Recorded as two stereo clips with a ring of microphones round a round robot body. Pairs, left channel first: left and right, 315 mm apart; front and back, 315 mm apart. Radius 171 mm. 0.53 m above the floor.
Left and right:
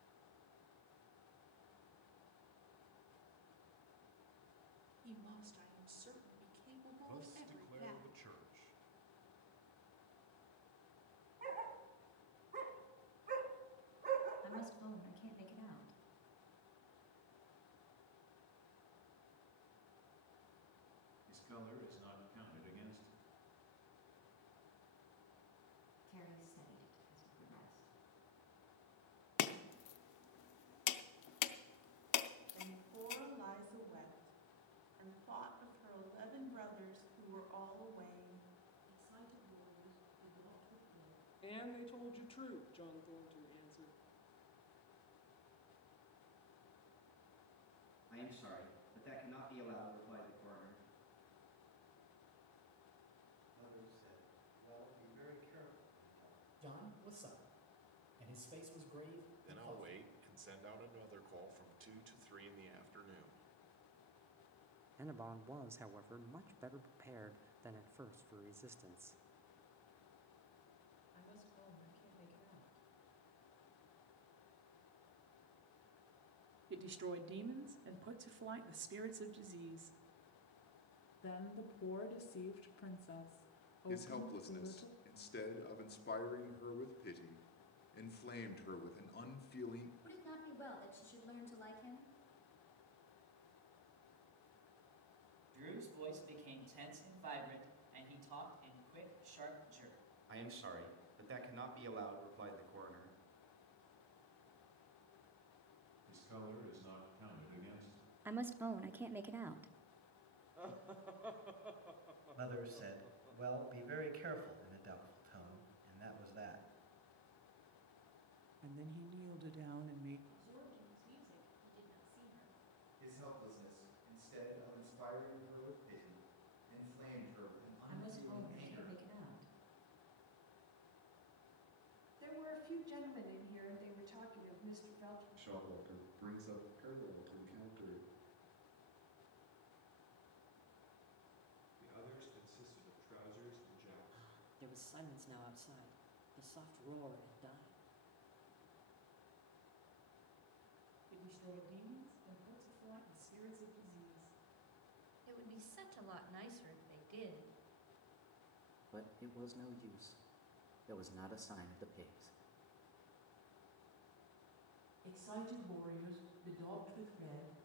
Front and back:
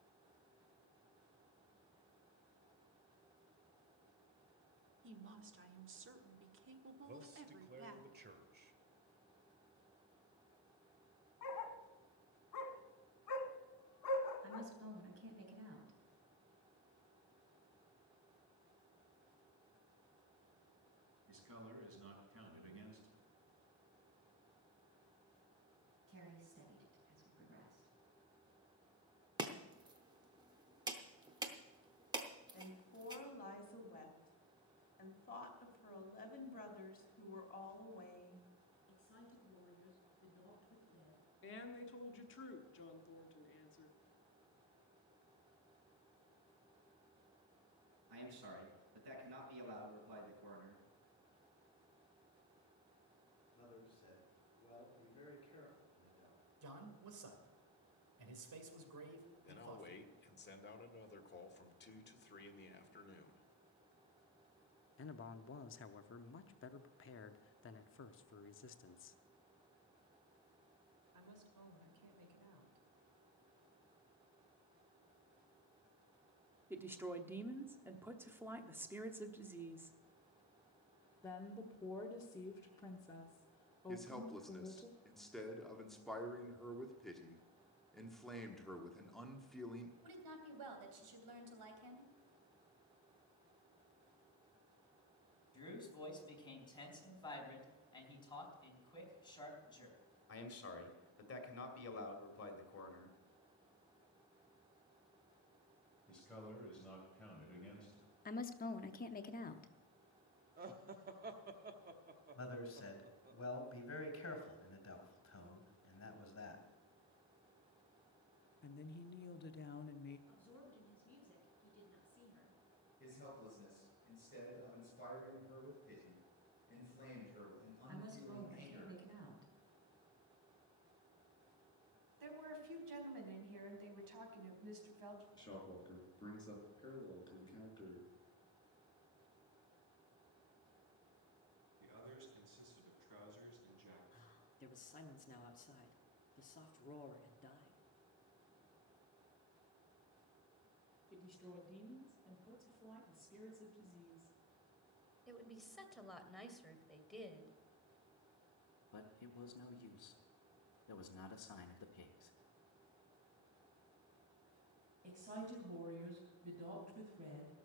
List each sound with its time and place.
5.0 s a woman speaking: 145° right, 1.4 m
7.0 s a man speaking: 120° right, 1.8 m
11.4 s a dog barking: 25° right, 1.4 m
14.4 s a woman speaking: 130° left, 3 m
21.3 s a man speaking: 135° right, 4.5 m
26.1 s a woman speaking: 125° left, 3.5 m
29.4 s chopping: 105° left, 0.7 m
32.5 s a woman speaking: 60° right, 3.5 m
38.9 s a woman speaking: 55° right, 6 m
41.4 s a woman speaking: 25° left, 1.3 m
48.1 s a man speaking: 175° left, 4.5 m
53.5 s a man speaking: 75° right, 8 m
56.6 s a man speaking: 160° right, 2.5 m
59.5 s a man speaking: 50° right, 1.7 m
65.0 s a man speaking: 10° right, 0.7 m
71.1 s a woman speaking: 155° left, 2.5 m
76.7 s a woman speaking: 100° right, 1.1 m
81.2 s a woman speaking: 75° left, 0.9 m
83.9 s a man speaking: 90° left, 1.1 m
90.0 s a woman speaking: 175° left, 3 m
95.5 s a man speaking: 75° right, 4 m
100.3 s a man speaking: 40° right, 2 m
106.1 s a man speaking: 85° right, 3 m
108.2 s a woman speaking: 15° right, 0.7 m
110.6 s laughter: 170° right, 1.1 m
112.3 s a man speaking: 45° right, 3 m
118.6 s a woman speaking: 45° right, 0.9 m
120.3 s a woman speaking: 85° right, 6 m
123.0 s a man speaking: 65° right, 7.5 m
127.9 s a woman speaking: 105° right, 5.5 m
132.2 s a woman speaking: 170° right, 4 m
135.3 s a man speaking: 75° right, 6 m
141.8 s a man speaking: 175° right, 4 m
144.1 s a man speaking: 35° right, 1.1 m
151.1 s a woman speaking: 90° right, 8.5 m
155.3 s a woman speaking: 90° right, 2.0 m
158.9 s a man speaking: 10° right, 1.1 m
165.0 s a woman speaking: 115° right, 3.5 m